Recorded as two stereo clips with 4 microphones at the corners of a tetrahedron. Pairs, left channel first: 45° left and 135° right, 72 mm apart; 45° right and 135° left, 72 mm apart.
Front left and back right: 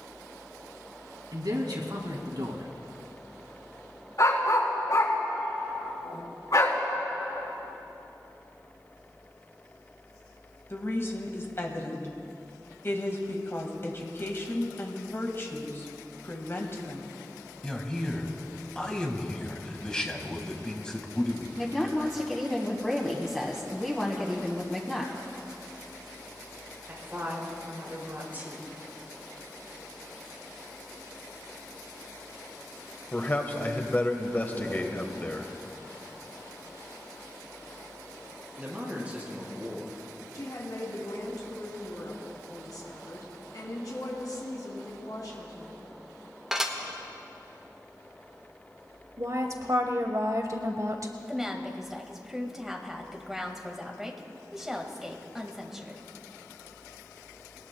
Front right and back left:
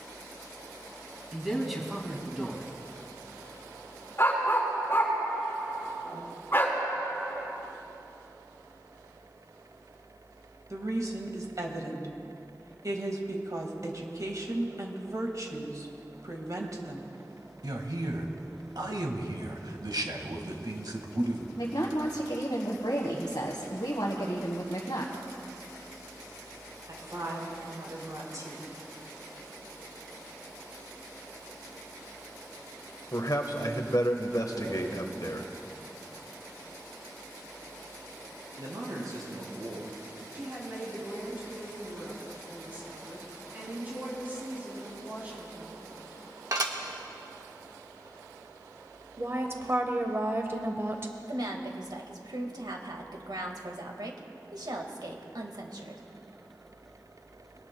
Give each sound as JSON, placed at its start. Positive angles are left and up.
{"t": 1.3, "sound": "a man speaking", "azimuth_deg": -140, "distance_m": 2.0}
{"t": 4.2, "sound": "a dog barking", "azimuth_deg": 15, "distance_m": 6.0}
{"t": 10.7, "sound": "a woman speaking", "azimuth_deg": 100, "distance_m": 1.8}
{"t": 17.6, "sound": "a man speaking", "azimuth_deg": 125, "distance_m": 1.7}
{"t": 21.6, "sound": "a woman speaking", "azimuth_deg": -35, "distance_m": 1.3}
{"t": 26.9, "sound": "a woman speaking", "azimuth_deg": 160, "distance_m": 4.5}
{"t": 33.1, "sound": "a man speaking", "azimuth_deg": -20, "distance_m": 1.2}
{"t": 38.6, "sound": "a man speaking", "azimuth_deg": 155, "distance_m": 4.0}
{"t": 40.3, "sound": "a woman speaking", "azimuth_deg": 70, "distance_m": 3.0}
{"t": 46.5, "sound": "dishes clattering", "azimuth_deg": 145, "distance_m": 1.3}
{"t": 49.2, "sound": "a woman speaking", "azimuth_deg": -175, "distance_m": 0.9}
{"t": 51.2, "sound": "a woman speaking", "azimuth_deg": 140, "distance_m": 1.7}